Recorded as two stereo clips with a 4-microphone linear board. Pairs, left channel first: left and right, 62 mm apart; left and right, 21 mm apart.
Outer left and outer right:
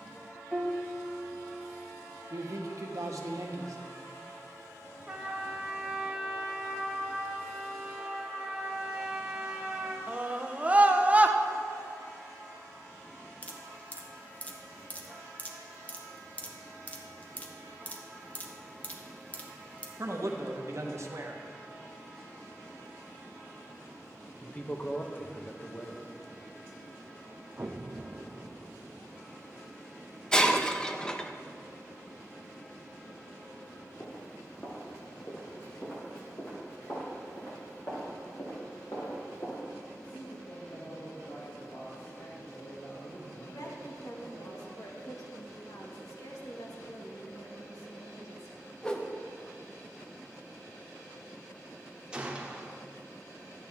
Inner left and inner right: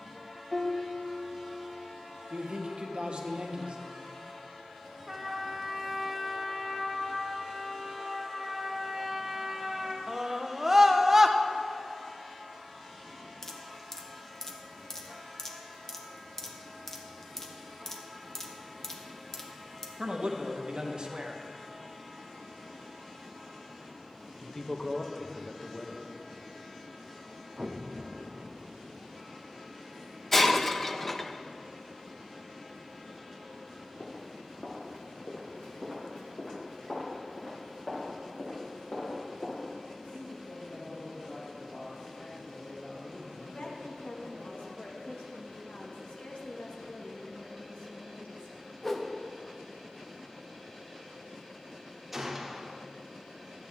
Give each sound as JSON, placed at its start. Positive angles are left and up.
{"t": 0.5, "sound": "a piano", "side_deg": -10, "distance_m": 1.4}
{"t": 2.3, "sound": "a man speaking", "side_deg": -60, "distance_m": 1.4}
{"t": 5.1, "sound": "a trumpet", "side_deg": -10, "distance_m": 1.6}
{"t": 10.1, "sound": "a scream", "side_deg": -20, "distance_m": 0.8}
{"t": 13.4, "sound": "dripping", "side_deg": 25, "distance_m": 1.0}
{"t": 20.0, "sound": "a man speaking", "side_deg": -50, "distance_m": 1.1}
{"t": 24.4, "sound": "a man speaking", "side_deg": 25, "distance_m": 1.0}
{"t": 27.6, "sound": "an explosion", "side_deg": -35, "distance_m": 0.6}
{"t": 30.3, "sound": "breaking glass", "side_deg": 10, "distance_m": 0.6}
{"t": 34.0, "sound": "footsteps", "side_deg": 25, "distance_m": 3.5}
{"t": 40.0, "sound": "a man speaking", "side_deg": 80, "distance_m": 2.0}
{"t": 43.5, "sound": "a woman speaking", "side_deg": 65, "distance_m": 1.9}
{"t": 48.8, "sound": "a whoosh", "side_deg": 10, "distance_m": 0.8}
{"t": 52.1, "sound": "a gunshot", "side_deg": -15, "distance_m": 1.0}